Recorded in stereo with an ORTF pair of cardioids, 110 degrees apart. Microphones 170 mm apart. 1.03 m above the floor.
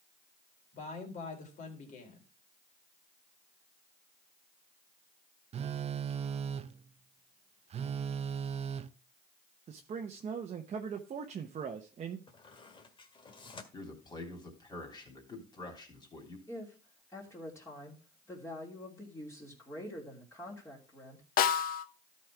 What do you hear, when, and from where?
0.7 s a woman speaking: 45° left, 3.5 m
5.5 s a phone buzzing: 40° right, 0.6 m
9.7 s a man speaking: 45° right, 0.9 m
12.3 s a squeak: 30° left, 1.6 m
13.7 s a man speaking: 25° left, 3.5 m
16.5 s a woman speaking: 15° left, 3 m
21.4 s a snare drum: 60° left, 0.8 m